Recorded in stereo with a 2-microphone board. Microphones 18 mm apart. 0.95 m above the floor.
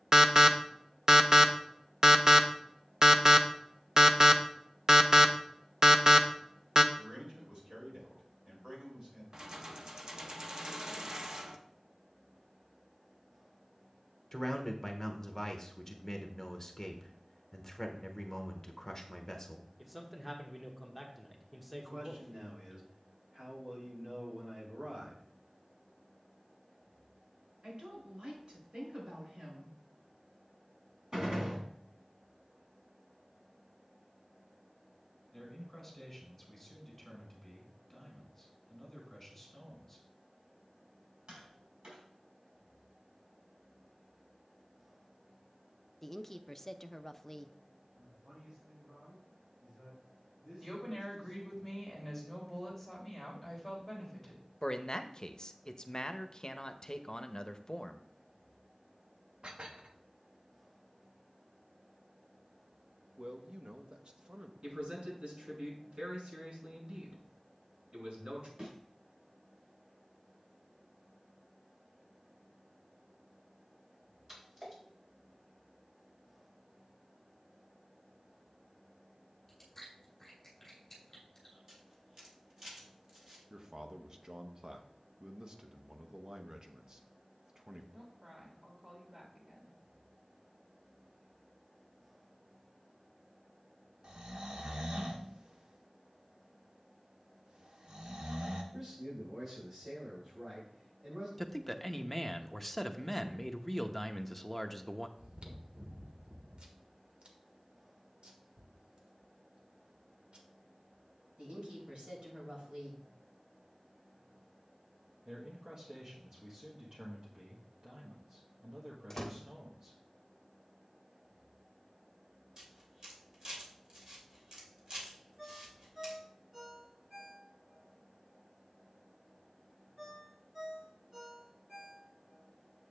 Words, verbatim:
Arrangement was carried out, and Brigham was en- Surrounded by mountains of ice which admit of no escape, and threaten every moment to crush my vessel. If something happened when you come back tonight, he'll The save you both. question now is, how will you know when I have arrived? I don't like to think about him. Their incrustations we soon determined to be diamonds and other precious stones. The innkeeper said to her roughly, The funniest thing about it is that this The open air agreed with me, and as no bullets sought me out, I felt benefited. For in that case, its matter cannot take on another form. Well, you know, that's the fun of it. He presented this tribute very seriously indeed. It was no tr- Your father was John Platt, who enlisted in one of the line regiments. The twenty- Don't cry. I'll call you back again. Chris knew the voice of the sailor was right, and was to think that any man or set of men made real diamonds as large as the one. The innkeeper said to her roughly, Their incrustations we soon determined to be diamonds and other precious stones.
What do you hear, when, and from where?
0.1 s an alarm: 30° right (ahead or behind), 0.6 m
6.9 s a man speaking: 50° right (ahead or behind), 5 m
9.3 s keys jangling: 40° right (ahead or behind), 0.9 m
14.3 s a man speaking: 20° left (ahead or behind), 0.9 m
19.8 s a man speaking: 5° right (ahead or behind), 1.2 m
21.8 s a man speaking: 40° right (ahead or behind), 2.5 m
27.6 s a woman speaking: 75° right (ahead or behind), 5 m
31.1 s a gunshot: 45° right (ahead or behind), 3 m
35.3 s a man speaking: 10° left (ahead or behind), 4 m
41.3 s tapping: 75° right (ahead or behind), 4 m
46.0 s a woman speaking: 20° left (ahead or behind), 0.5 m
48.0 s a man speaking: 65° right (ahead or behind), 4 m
50.6 s a woman speaking: centre (ahead or behind), 4.5 m
54.6 s a man speaking: 45° left (ahead or behind), 0.6 m
59.4 s dishes clattering: 80° right, 0.9 m
63.2 s a man speaking: 60° right (ahead or behind), 1.0 m
64.6 s a man speaking: 75° right (ahead or behind), 5 m
68.6 s a thud: 40° right (ahead or behind), 4.5 m
74.3 s a splash: 20° right (ahead or behind), 4.5 m
79.5 s chewing: 10° left (ahead or behind), 3.5 m
81.7 s a camera shutter: 30° right (ahead or behind), 2 m
83.5 s a man speaking: 35° right (ahead or behind), 0.9 m
87.9 s a woman speaking: 40° right (ahead or behind), 2 m
94.0 s snoring: 60° right (ahead or behind), 1.2 m
98.7 s a man speaking: 40° right (ahead or behind), 4 m
101.4 s a man speaking: 5° left (ahead or behind), 0.7 m
105.2 s chewing: 80° right, 1.5 m
111.4 s a woman speaking: 80° right, 5 m
115.2 s a man speaking: 45° right (ahead or behind), 1.4 m
119.1 s a door slam: 25° left (ahead or behind), 1.3 m
122.6 s a camera shutter: 35° right (ahead or behind), 2.5 m
125.4 s a ringtone: 20° right (ahead or behind), 2.5 m